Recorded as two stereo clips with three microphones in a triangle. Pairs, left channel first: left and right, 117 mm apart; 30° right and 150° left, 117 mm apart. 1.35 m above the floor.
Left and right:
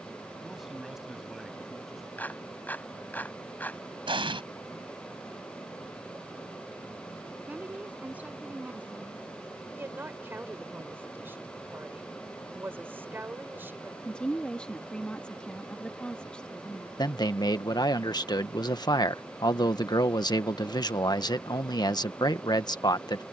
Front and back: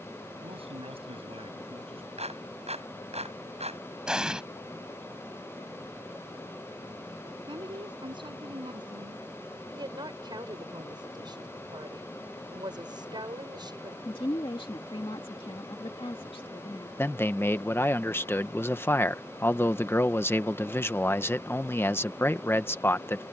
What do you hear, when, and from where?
0.4 s a man speaking: straight behind
2.2 s a clap: 165° left
4.1 s an explosion: 125° right
7.5 s a woman speaking: 165° right
9.8 s a woman speaking: 160° right
14.1 s a woman speaking: 10° left
17.0 s a man speaking: 40° left